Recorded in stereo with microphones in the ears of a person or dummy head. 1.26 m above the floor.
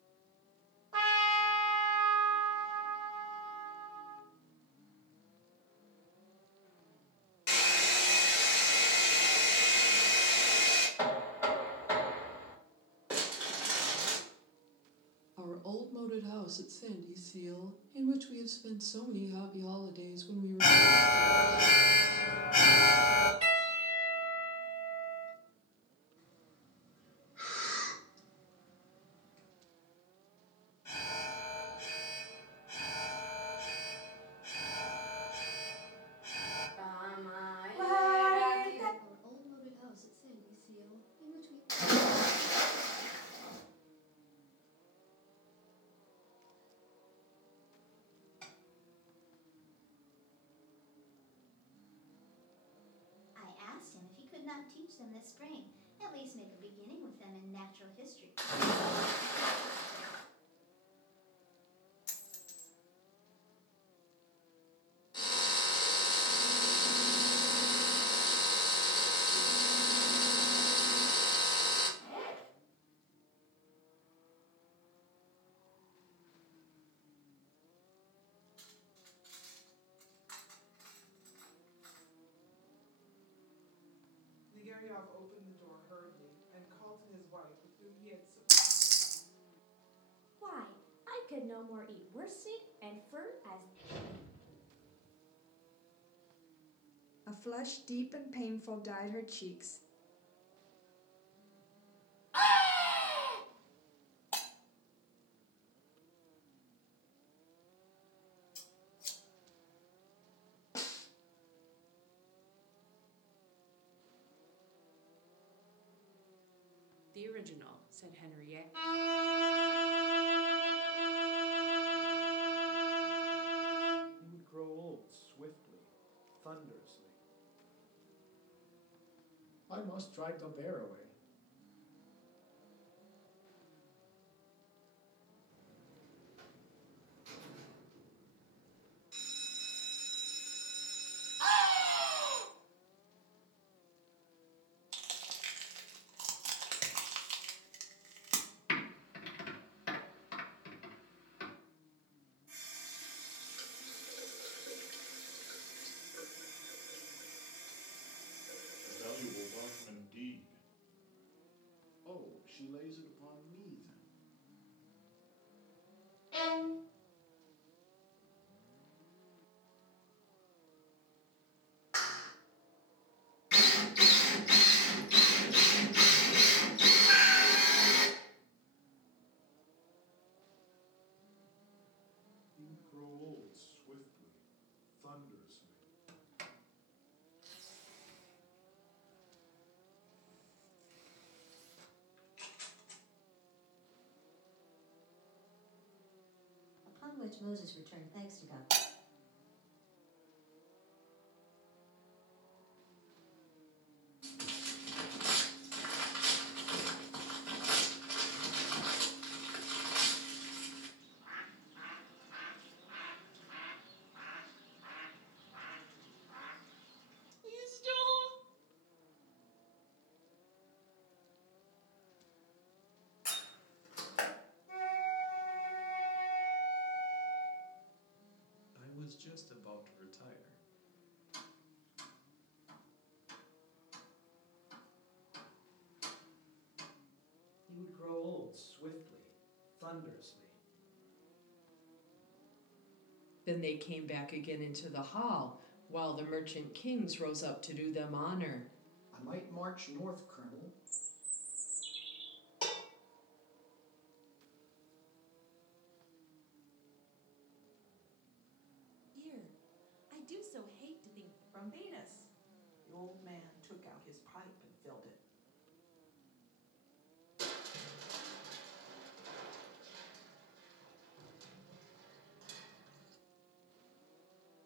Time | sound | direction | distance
0.9 | a trumpet | 25° right (ahead or behind) | 1.6 m
7.5 | a hair dryer | 55° left (ahead or behind) | 0.8 m
11.0 | knocking | 15° left (ahead or behind) | 2.0 m
13.1 | crumpling | 10° right (ahead or behind) | 1.5 m
15.4 | a woman speaking | 15° right (ahead or behind) | 0.8 m
20.6 | an alarm | 45° left (ahead or behind) | 0.5 m
23.4 | a piano | 35° right (ahead or behind) | 1.8 m
26.2 | breathing | 10° left (ahead or behind) | 1.6 m
30.9 | an alarm | 10° left (ahead or behind) | 0.8 m
36.8 | singing | 5° right (ahead or behind) | 1.5 m
39.0 | a woman speaking | 20° left (ahead or behind) | 1.0 m
41.7 | a splash | 20° left (ahead or behind) | 1.5 m
48.4 | tapping | centre (ahead or behind) | 0.9 m
53.4 | a woman speaking | 5° left (ahead or behind) | 1.3 m
58.4 | a splash | 10° left (ahead or behind) | 0.7 m
62.1 | a dropped coin | 60° left (ahead or behind) | 1.0 m
65.1 | a drill | 25° left (ahead or behind) | 0.9 m
72.0 | a zipper | 10° left (ahead or behind) | 1.4 m
78.6 | cutlery clinking | 5° left (ahead or behind) | 1.6 m
84.5 | a woman speaking | 40° right (ahead or behind) | 1.8 m
88.5 | a splash | 55° right (ahead or behind) | 0.5 m
90.4 | a woman speaking | 10° right (ahead or behind) | 0.8 m
93.8 | a whoosh | 45° left (ahead or behind) | 2 m
97.3 | a woman speaking | 20° left (ahead or behind) | 0.5 m
102.3 | a scream | 15° left (ahead or behind) | 0.6 m
104.3 | breaking glass | 10° left (ahead or behind) | 0.7 m
108.5 | scissors | 55° left (ahead or behind) | 1.0 m
110.8 | a snare drum | 20° left (ahead or behind) | 0.5 m
117.1 | a woman speaking | 50° right (ahead or behind) | 0.6 m
118.7 | a violin | 15° right (ahead or behind) | 1.6 m
124.2 | a man speaking | 10° right (ahead or behind) | 0.6 m
129.7 | a man speaking | 35° left (ahead or behind) | 1.0 m
135.5 | a buzzer | 40° right (ahead or behind) | 1.4 m
139.1 | a bell | 5° right (ahead or behind) | 2 m
141.4 | a scream | 85° right | 0.8 m
144.9 | crushing | 40° right (ahead or behind) | 0.6 m
148.7 | typing on a keyboard | 55° left (ahead or behind) | 1.3 m
152.5 | a running tap | 10° right (ahead or behind) | 1.3 m
158.8 | a man speaking | 50° left (ahead or behind) | 1.4 m
162.1 | a man speaking | 5° left (ahead or behind) | 0.7 m
166.3 | a violin | 30° left (ahead or behind) | 0.6 m
171.9 | a clap | 10° left (ahead or behind) | 1.0 m
173.5 | a drill | 60° left (ahead or behind) | 1.5 m
177.1 | a cat meowing | 10° right (ahead or behind) | 1.0 m
182.6 | a man speaking | 35° left (ahead or behind) | 2 m
186.1 | a sliding door | 35° right (ahead or behind) | 0.6 m
192.2 | tearing paper | 65° left (ahead or behind) | 1.1 m
196.8 | a woman speaking | 25° right (ahead or behind) | 2 m
198.7 | breaking glass | 40° right (ahead or behind) | 0.7 m
204.2 | tearing paper | 10° right (ahead or behind) | 1.9 m
211.0 | a bird | 15° right (ahead or behind) | 1.0 m
217.4 | crying | 40° right (ahead or behind) | 0.5 m
223.2 | a door slam | 40° left (ahead or behind) | 0.8 m
224.7 | a flute | 45° left (ahead or behind) | 0.9 m
228.8 | a man speaking | 80° left | 0.9 m
231.3 | tapping | 35° left (ahead or behind) | 2 m
237.7 | a man speaking | 50° left (ahead or behind) | 1.5 m
243.5 | a woman speaking | 50° left (ahead or behind) | 0.7 m
249.1 | a man speaking | 15° left (ahead or behind) | 1.7 m
250.9 | a bird | 5° right (ahead or behind) | 0.6 m
252.6 | dishes clattering | 35° left (ahead or behind) | 1.7 m
259.1 | a woman speaking | 50° right (ahead or behind) | 0.6 m
261.5 | a woman speaking | 25° right (ahead or behind) | 2 m
267.4 | crushing | 65° right (ahead or behind) | 0.7 m